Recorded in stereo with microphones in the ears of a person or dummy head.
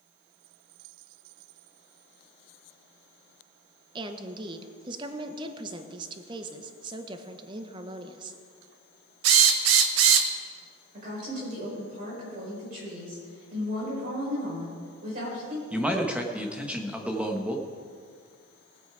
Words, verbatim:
And indeed, his government did present these two phases, so different and inharmonious. I got into the open park beneath the trees and wandered on and on without thinking. You might attract the attention of the lone wolf.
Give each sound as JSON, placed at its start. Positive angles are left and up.
{"t": 4.0, "sound": "a woman speaking", "side_deg": -25, "distance_m": 1.0}
{"t": 9.2, "sound": "a drill", "side_deg": -80, "distance_m": 0.8}
{"t": 10.9, "sound": "a woman speaking", "side_deg": -50, "distance_m": 5.5}
{"t": 15.7, "sound": "a man speaking", "side_deg": -10, "distance_m": 1.1}